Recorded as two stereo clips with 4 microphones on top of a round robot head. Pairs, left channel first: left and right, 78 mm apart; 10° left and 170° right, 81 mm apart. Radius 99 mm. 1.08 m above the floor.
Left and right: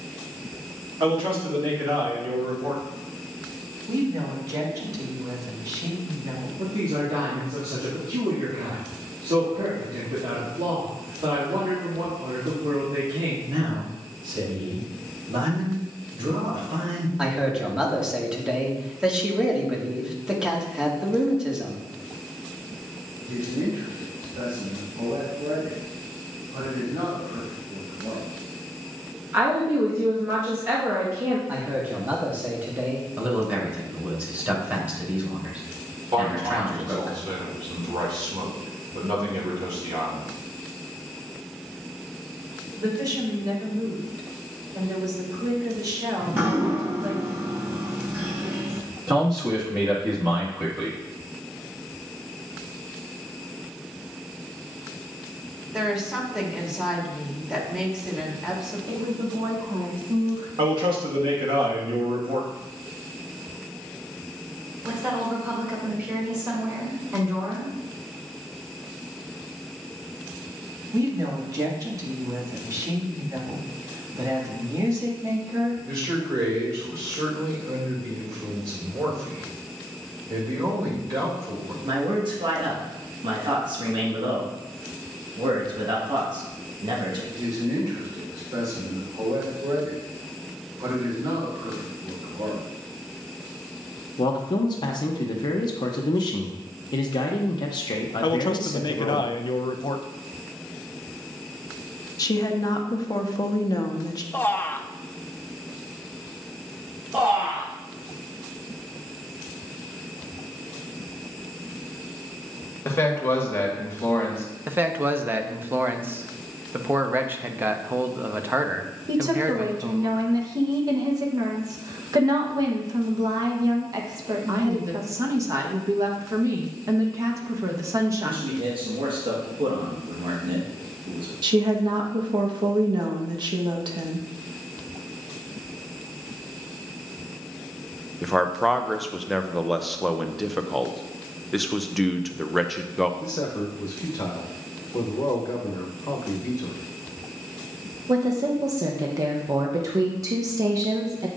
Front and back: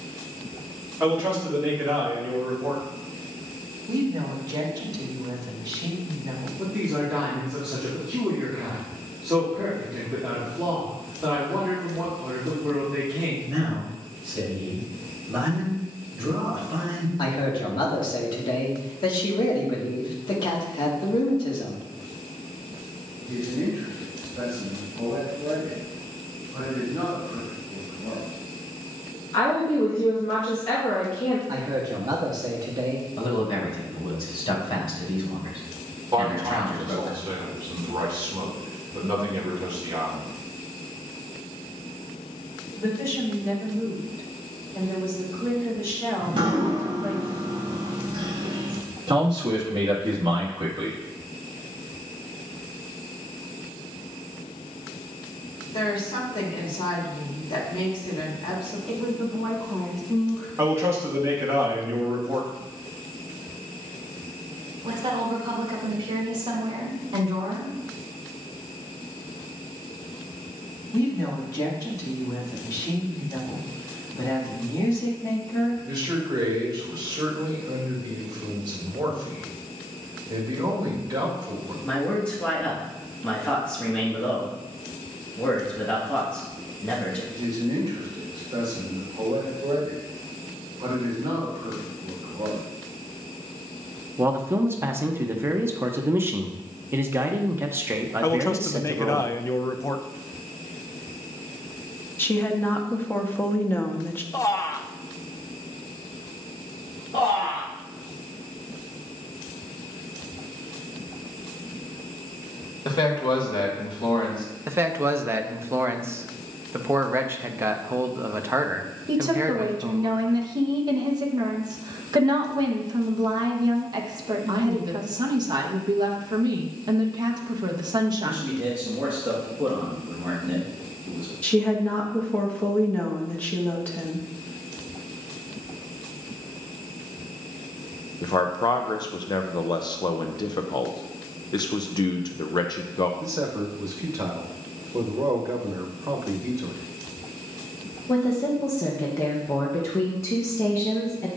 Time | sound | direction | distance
1.0 | a man speaking | 105° right | 2.5 m
3.9 | a woman speaking | 130° right | 2.5 m
6.6 | a man speaking | 90° right | 2 m
13.5 | a man speaking | 95° right | 3 m
17.2 | a man speaking | 10° right | 1.8 m
23.2 | a man speaking | 65° right | 2.5 m
29.3 | a woman speaking | 35° right | 1.4 m
31.5 | a man speaking | 150° right | 1.1 m
33.2 | a man speaking | 25° right | 3.5 m
36.1 | a man speaking | 115° right | 2.5 m
42.8 | a woman speaking | 50° right | 3.5 m
46.2 | dripping | 155° right | 1.8 m
49.1 | a man speaking | 130° right | 1.8 m
55.7 | a woman speaking | 10° right | 2 m
58.9 | a woman speaking | 80° right | 2 m
60.6 | a man speaking | 110° right | 1.6 m
64.8 | a woman speaking | 150° right | 2.5 m
70.9 | a woman speaking | 45° right | 2 m
75.8 | a man speaking | 125° right | 2 m
81.8 | a man speaking | 65° right | 1.6 m
87.3 | a man speaking | 135° right | 3 m
94.2 | a man speaking | 125° left | 0.6 m
98.2 | a man speaking | 65° left | 0.6 m
102.2 | a woman speaking | 65° left | 1.1 m
104.3 | a man speaking | 35° left | 0.9 m
107.1 | a man speaking | 20° right | 3 m
112.8 | a man speaking | 35° left | 1.6 m
114.7 | a man speaking | 135° right | 0.7 m
119.1 | a woman speaking | 135° right | 1.0 m
124.5 | a woman speaking | 140° right | 1.0 m
128.2 | a man speaking | 100° right | 1.4 m
131.4 | a woman speaking | 65° right | 1.2 m
138.2 | a man speaking | straight ahead | 0.5 m
143.2 | a man speaking | 140° left | 0.9 m
148.1 | a woman speaking | 50° right | 0.8 m